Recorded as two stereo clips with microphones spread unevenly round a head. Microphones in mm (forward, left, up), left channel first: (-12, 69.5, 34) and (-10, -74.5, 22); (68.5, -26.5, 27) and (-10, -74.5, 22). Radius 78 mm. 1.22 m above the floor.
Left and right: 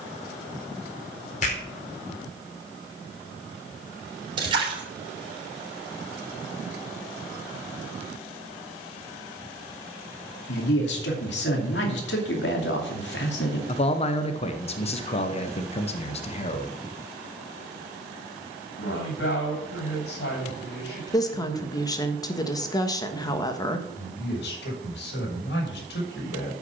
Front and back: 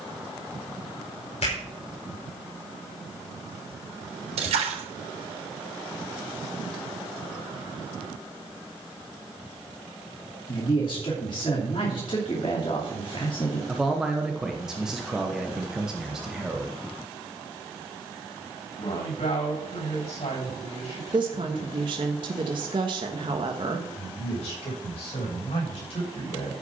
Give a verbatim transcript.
And he has struck me sudden. I just took your badge off and fastened it. Of all my own acquaintance, Missus Crawley, I think prisoners to Harold. This contribution to the discussion, however, he has struck me sudden. I just took your badge.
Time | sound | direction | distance
1.4 | a finger snap | 50° left | 4 m
4.4 | a splash | 150° right | 3.5 m
10.5 | a man speaking | 85° left | 2.5 m
13.7 | a man speaking | 130° left | 0.9 m
18.8 | a woman speaking | 70° left | 6 m
21.1 | a woman speaking | 155° left | 1.3 m
23.9 | a man speaking | 75° left | 5.5 m